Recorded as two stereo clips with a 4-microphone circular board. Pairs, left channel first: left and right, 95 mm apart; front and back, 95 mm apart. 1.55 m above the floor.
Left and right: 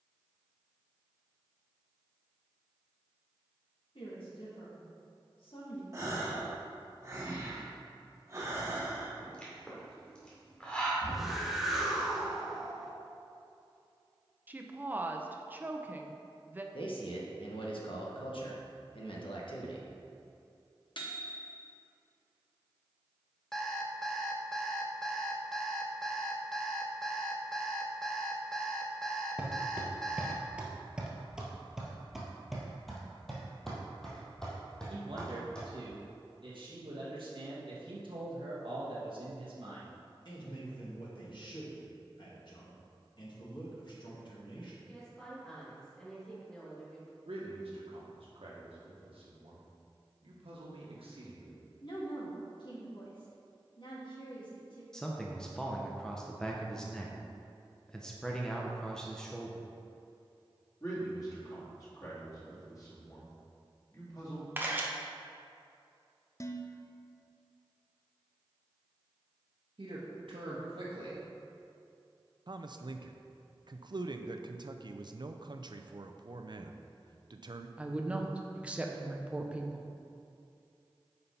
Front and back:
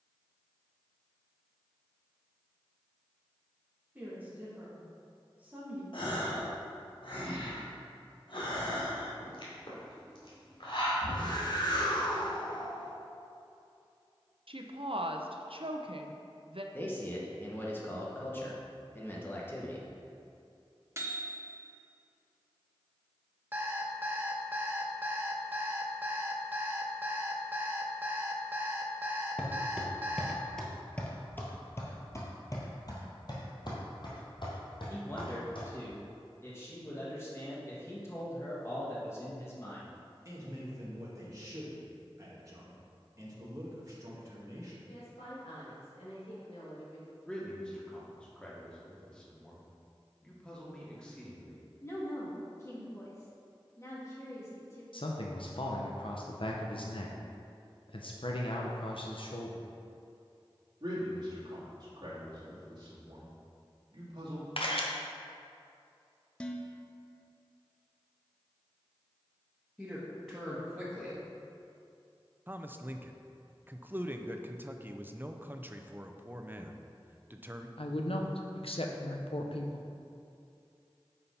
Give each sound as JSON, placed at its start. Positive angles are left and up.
{"t": 4.0, "sound": "a woman speaking", "azimuth_deg": 110, "distance_m": 2.5}
{"t": 5.9, "sound": "a gasp", "azimuth_deg": -30, "distance_m": 1.6}
{"t": 9.2, "sound": "a pop", "azimuth_deg": 10, "distance_m": 2.0}
{"t": 11.0, "sound": "a whoosh", "azimuth_deg": -5, "distance_m": 1.3}
{"t": 14.5, "sound": "a woman speaking", "azimuth_deg": -160, "distance_m": 0.8}
{"t": 16.7, "sound": "a man speaking", "azimuth_deg": 70, "distance_m": 1.6}
{"t": 21.0, "sound": "a microwave", "azimuth_deg": 120, "distance_m": 1.0}
{"t": 23.5, "sound": "an alarm clock", "azimuth_deg": 165, "distance_m": 1.0}
{"t": 29.4, "sound": "footsteps", "azimuth_deg": -130, "distance_m": 1.6}
{"t": 34.9, "sound": "a man speaking", "azimuth_deg": -60, "distance_m": 2.0}
{"t": 40.2, "sound": "a man speaking", "azimuth_deg": 125, "distance_m": 1.9}
{"t": 44.9, "sound": "a woman speaking", "azimuth_deg": 5, "distance_m": 2.5}
{"t": 47.2, "sound": "a man speaking", "azimuth_deg": -80, "distance_m": 2.0}
{"t": 51.8, "sound": "a woman speaking", "azimuth_deg": 60, "distance_m": 2.5}
{"t": 54.9, "sound": "a man speaking", "azimuth_deg": 10, "distance_m": 0.8}
{"t": 60.8, "sound": "a man speaking", "azimuth_deg": 140, "distance_m": 3.0}
{"t": 64.6, "sound": "a camera shutter", "azimuth_deg": -20, "distance_m": 1.0}
{"t": 66.4, "sound": "dishes clattering", "azimuth_deg": 70, "distance_m": 0.6}
{"t": 69.8, "sound": "a man speaking", "azimuth_deg": -85, "distance_m": 1.6}
{"t": 72.5, "sound": "a man speaking", "azimuth_deg": -115, "distance_m": 0.6}
{"t": 77.8, "sound": "a woman speaking", "azimuth_deg": -15, "distance_m": 0.9}